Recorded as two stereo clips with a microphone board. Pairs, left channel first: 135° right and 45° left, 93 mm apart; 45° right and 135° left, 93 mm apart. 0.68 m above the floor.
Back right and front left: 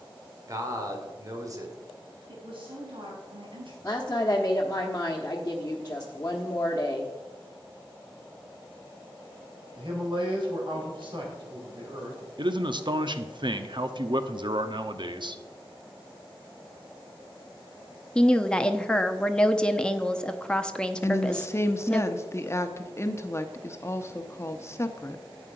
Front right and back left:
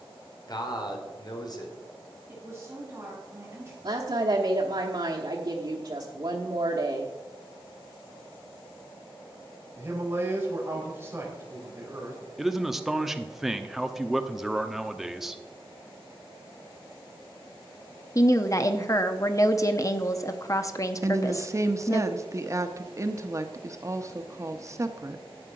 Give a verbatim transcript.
God knows it. It was so dark, man. Last night I made up my mind I'd give you just one more day. The Himalayas were out of sight over the earth. It is an astonishing thing how few weapons there are nowadays. He knew that in her were no dim angles of cross-grained purpose. And in the same sense, no. the act of intellect is also called separate.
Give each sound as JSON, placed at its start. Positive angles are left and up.
{"t": 0.5, "sound": "a man speaking", "azimuth_deg": -5, "distance_m": 2.0}
{"t": 2.3, "sound": "a woman speaking", "azimuth_deg": 70, "distance_m": 4.5}
{"t": 3.8, "sound": "a woman speaking", "azimuth_deg": 160, "distance_m": 1.2}
{"t": 9.8, "sound": "a man speaking", "azimuth_deg": 70, "distance_m": 4.0}
{"t": 12.4, "sound": "a man speaking", "azimuth_deg": 50, "distance_m": 0.8}
{"t": 18.1, "sound": "a woman speaking", "azimuth_deg": -60, "distance_m": 0.7}
{"t": 21.0, "sound": "a woman speaking", "azimuth_deg": 175, "distance_m": 0.9}